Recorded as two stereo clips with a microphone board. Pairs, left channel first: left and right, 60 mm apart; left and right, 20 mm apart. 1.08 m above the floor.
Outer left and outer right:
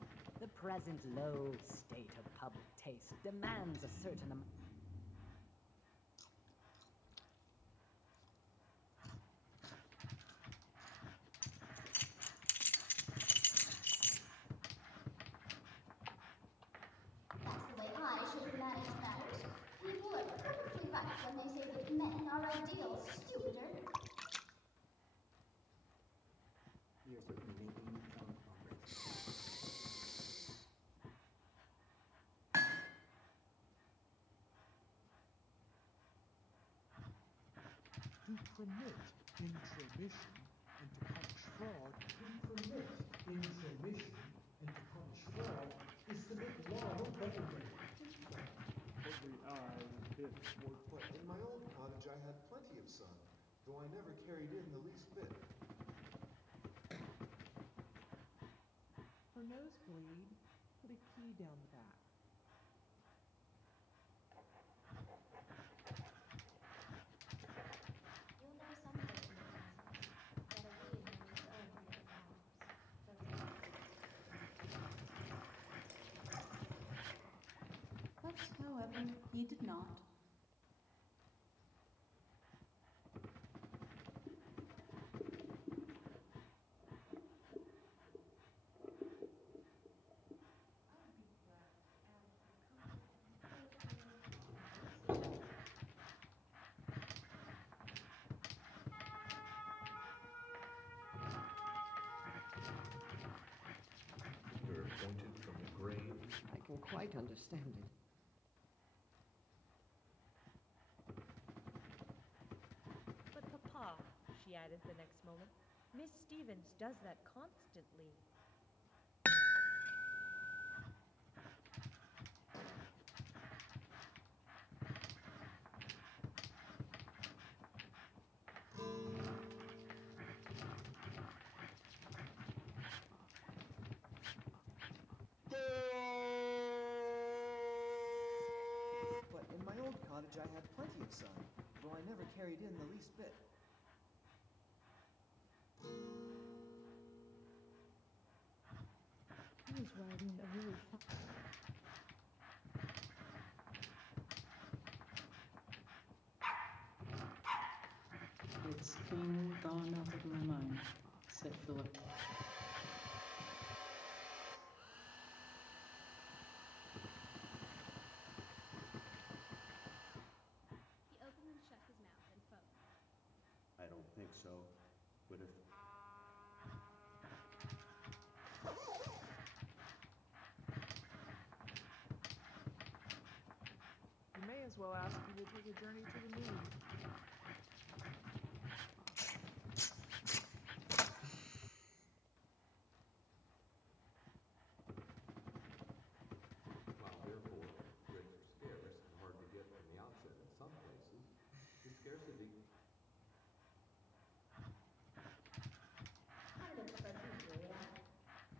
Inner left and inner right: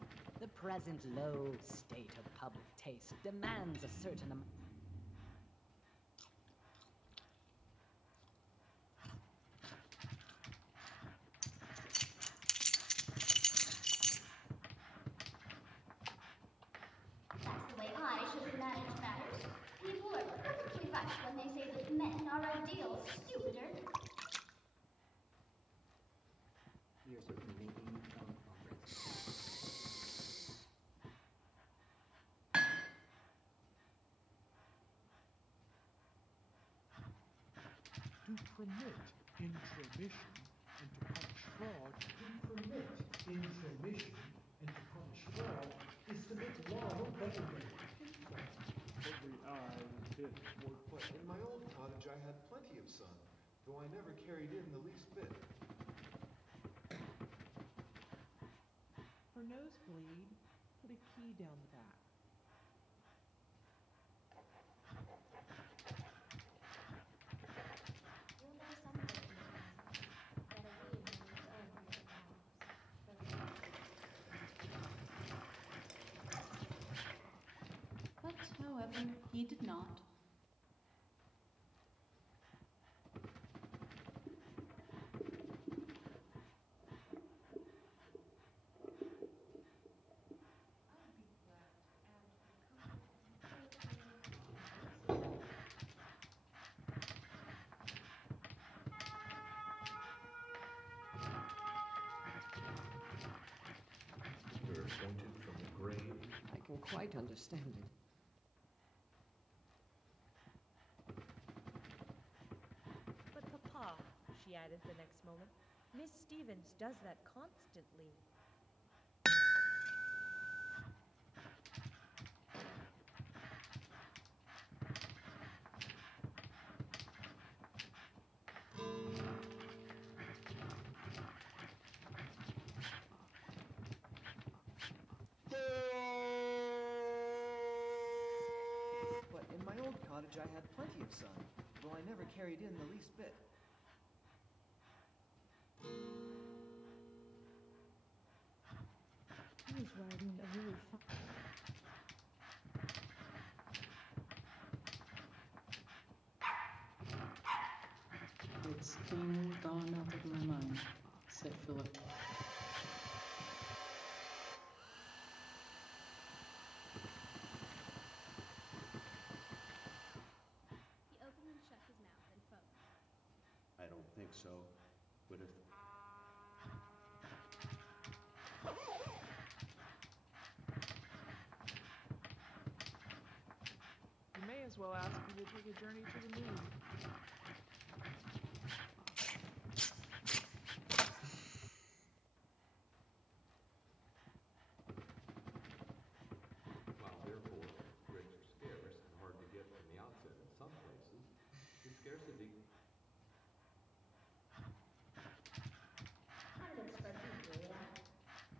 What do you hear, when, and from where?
0.4 s a man speaking: 35° left (ahead or behind), 0.9 m
3.4 s a drawer: 65° left (ahead or behind), 8 m
6.2 s chewing: 70° left (ahead or behind), 1.0 m
11.4 s keys jangling: 30° left (ahead or behind), 0.6 m
16.1 s footsteps: 10° right (ahead or behind), 1.3 m
17.4 s a woman speaking: 85° left, 9 m
23.9 s a splash: 5° left (ahead or behind), 0.6 m
27.0 s a man speaking: 50° right (ahead or behind), 3 m
28.9 s breathing: 5° left (ahead or behind), 0.5 m
32.5 s hammering: 55° right (ahead or behind), 2 m
38.2 s a man speaking: 75° left (ahead or behind), 1.0 m
42.2 s a man speaking: 85° left, 4 m
49.0 s a man speaking: 40° right (ahead or behind), 1.8 m
50.9 s a man speaking: 80° right, 4 m
56.9 s a thud: centre (ahead or behind), 1.8 m
59.4 s a woman speaking: 55° left (ahead or behind), 1.0 m
64.3 s writing: 35° right (ahead or behind), 0.9 m
68.4 s a woman speaking: centre (ahead or behind), 4 m
73.5 s a running tap: 40° right (ahead or behind), 4 m
78.2 s a woman speaking: 55° right (ahead or behind), 2.5 m
84.3 s boiling: 15° right (ahead or behind), 1.5 m
90.9 s a woman speaking: 45° right (ahead or behind), 8.5 m
94.3 s a doorbell: 35° right (ahead or behind), 4 m
98.9 s a siren: 20° left (ahead or behind), 7.5 m; by 103.2 s 15° left (ahead or behind), 13.5 m
104.5 s a man speaking: 5° right (ahead or behind), 4.5 m
106.5 s a man speaking: 25° right (ahead or behind), 1.0 m
113.3 s a woman speaking: 15° left (ahead or behind), 1.1 m
119.2 s a chime: 30° left (ahead or behind), 0.6 m
122.5 s a thud: 80° left, 8.5 m
128.7 s a guitar: 60° right (ahead or behind), 2.5 m
135.5 s a shout: 10° right (ahead or behind), 0.6 m
139.3 s a man speaking: 70° right (ahead or behind), 1.7 m
145.8 s a guitar: 80° left, 3.5 m
149.7 s a woman speaking: 15° left (ahead or behind), 0.9 m
151.1 s a gunshot: 65° left (ahead or behind), 7 m
156.4 s a dog barking: 5° left (ahead or behind), 5 m
158.6 s a woman speaking: 10° right (ahead or behind), 2 m
161.9 s a hair dryer: 20° right (ahead or behind), 4.5 m
164.7 s a hair dryer: 25° right (ahead or behind), 4.5 m
171.1 s a woman speaking: centre (ahead or behind), 1.0 m
173.8 s a man speaking: 45° left (ahead or behind), 2.5 m
175.7 s a trumpet: 10° right (ahead or behind), 3.5 m
178.5 s a zipper: 75° right (ahead or behind), 0.7 m
184.3 s a woman speaking: 50° left (ahead or behind), 0.6 m
189.1 s tearing paper: 50° left (ahead or behind), 0.9 m
191.2 s breathing: 10° left (ahead or behind), 2.5 m
197.0 s a man speaking: 80° left, 2.5 m
201.5 s breathing: 40° right (ahead or behind), 4 m
206.6 s a woman speaking: 20° right (ahead or behind), 4.5 m